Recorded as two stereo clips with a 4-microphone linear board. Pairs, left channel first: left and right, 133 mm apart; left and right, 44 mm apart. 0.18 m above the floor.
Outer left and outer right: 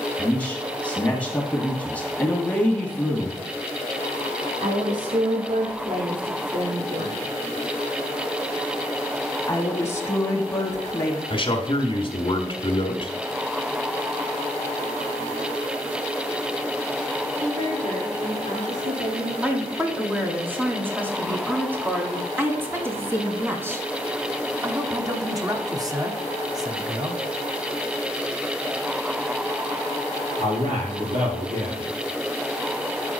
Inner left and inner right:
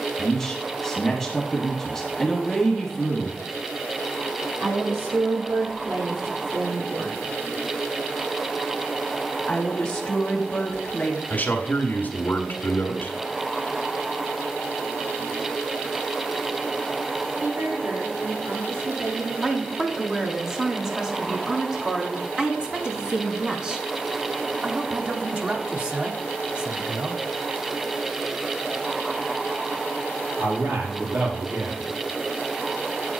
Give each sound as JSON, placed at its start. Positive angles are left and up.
{"t": 0.2, "sound": "a man speaking", "side_deg": 10, "distance_m": 1.5}
{"t": 4.6, "sound": "a woman speaking", "side_deg": -75, "distance_m": 4.5}
{"t": 9.5, "sound": "a woman speaking", "side_deg": 15, "distance_m": 1.3}
{"t": 11.3, "sound": "a man speaking", "side_deg": 35, "distance_m": 1.6}
{"t": 17.4, "sound": "a woman speaking", "side_deg": -70, "distance_m": 3.0}
{"t": 19.4, "sound": "a woman speaking", "side_deg": -15, "distance_m": 1.6}
{"t": 22.4, "sound": "a woman speaking", "side_deg": -15, "distance_m": 1.6}
{"t": 24.6, "sound": "a man speaking", "side_deg": -30, "distance_m": 1.2}
{"t": 30.4, "sound": "a man speaking", "side_deg": -65, "distance_m": 4.0}